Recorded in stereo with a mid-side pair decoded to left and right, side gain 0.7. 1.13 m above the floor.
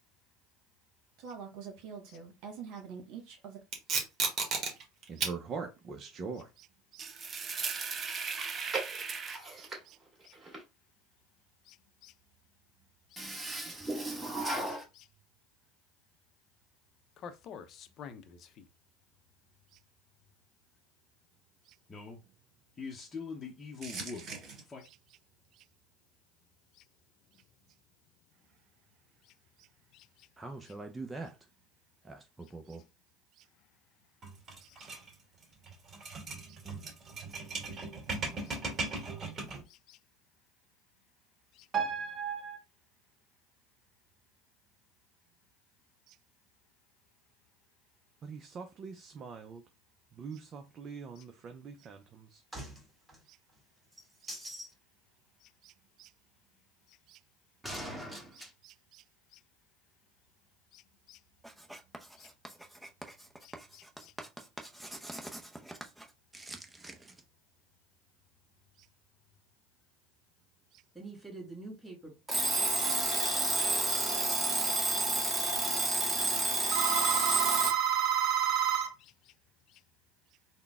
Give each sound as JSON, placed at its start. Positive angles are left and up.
{"t": 1.2, "sound": "a woman speaking", "azimuth_deg": -65, "distance_m": 1.2}
{"t": 3.7, "sound": "tape being pulled", "azimuth_deg": -45, "distance_m": 1.3}
{"t": 5.1, "sound": "a man speaking", "azimuth_deg": -40, "distance_m": 0.7}
{"t": 7.0, "sound": "frying", "azimuth_deg": -30, "distance_m": 0.6}
{"t": 8.4, "sound": "chewing", "azimuth_deg": -25, "distance_m": 2.0}
{"t": 13.2, "sound": "a toilet flushing", "azimuth_deg": -10, "distance_m": 1.0}
{"t": 17.2, "sound": "a man speaking", "azimuth_deg": 45, "distance_m": 0.7}
{"t": 21.9, "sound": "a man speaking", "azimuth_deg": 20, "distance_m": 0.8}
{"t": 23.8, "sound": "crumpling", "azimuth_deg": -50, "distance_m": 2.5}
{"t": 30.4, "sound": "a man speaking", "azimuth_deg": -15, "distance_m": 0.5}
{"t": 34.2, "sound": "a rattle", "azimuth_deg": -35, "distance_m": 2.0}
{"t": 41.7, "sound": "a piano", "azimuth_deg": -35, "distance_m": 0.9}
{"t": 48.2, "sound": "a man speaking", "azimuth_deg": -40, "distance_m": 0.5}
{"t": 52.5, "sound": "keys jangling", "azimuth_deg": -10, "distance_m": 2.0}
{"t": 57.6, "sound": "a gunshot", "azimuth_deg": -5, "distance_m": 1.3}
{"t": 61.4, "sound": "writing", "azimuth_deg": -5, "distance_m": 0.6}
{"t": 66.3, "sound": "crumpling", "azimuth_deg": -15, "distance_m": 0.7}
{"t": 71.0, "sound": "a woman speaking", "azimuth_deg": -5, "distance_m": 2.5}
{"t": 72.3, "sound": "an alarm clock", "azimuth_deg": -15, "distance_m": 1.4}
{"t": 76.7, "sound": "a phone ringing", "azimuth_deg": -55, "distance_m": 0.8}